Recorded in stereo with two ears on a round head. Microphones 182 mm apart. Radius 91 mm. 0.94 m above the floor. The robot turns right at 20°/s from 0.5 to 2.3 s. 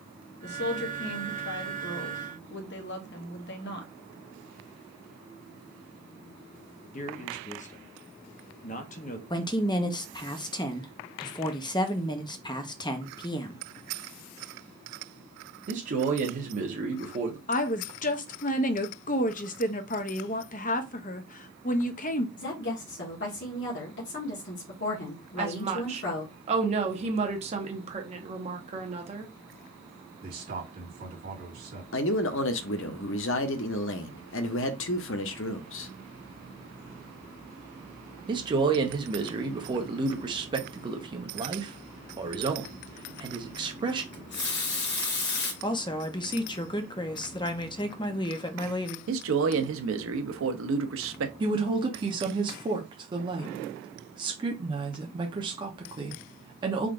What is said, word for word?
The soldier came to try the girls. Would they love him? Would they not? Here is wisdom. Not to know. Twenty minutes past ten. Forty-seven minutes past ten p m His joy and his misery before. I was just planning a gorgeous dinner party I want to have for her when you came. Zeb guessed so by seeing the other at some distance before him, riding to and fro. Oh no, he muttered some impertinent remark or another. They stopped in front of Otto's cell. I knew an honest widow who resided in a lane and who had two furnished rooms. His joy and his misery before the ludicrous spectacle of human life are his own, and his expression. Also, I beseech your good grace that I may take my leave at my lady. His joy and his misery before the ludicrous spectacle. You would hold a piece on his fork to the light, scrutinize it microscopically, and only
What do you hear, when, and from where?
0.4 s a woman speaking: 70° left, 0.9 m; by 3.9 s 105° left, 0.9 m
6.9 s a man speaking: 40° left (ahead or behind), 0.7 m
9.3 s a woman speaking: 20° left (ahead or behind), 0.6 m
15.7 s a man speaking: 35° right (ahead or behind), 0.9 m
17.5 s a woman speaking: 40° left (ahead or behind), 0.6 m
22.4 s a woman speaking: 60° left (ahead or behind), 1.3 m
25.4 s a woman speaking: 30° right (ahead or behind), 1.0 m
30.2 s a man speaking: 45° right (ahead or behind), 2 m
31.9 s a man speaking: 65° left (ahead or behind), 0.7 m
38.3 s a man speaking: 25° right (ahead or behind), 0.8 m
44.1 s a running tap: 55° left (ahead or behind), 1.2 m
45.6 s a woman speaking: 25° left (ahead or behind), 0.6 m
49.1 s a man speaking: 70° right (ahead or behind), 0.8 m
51.4 s a woman speaking: 25° right (ahead or behind), 0.8 m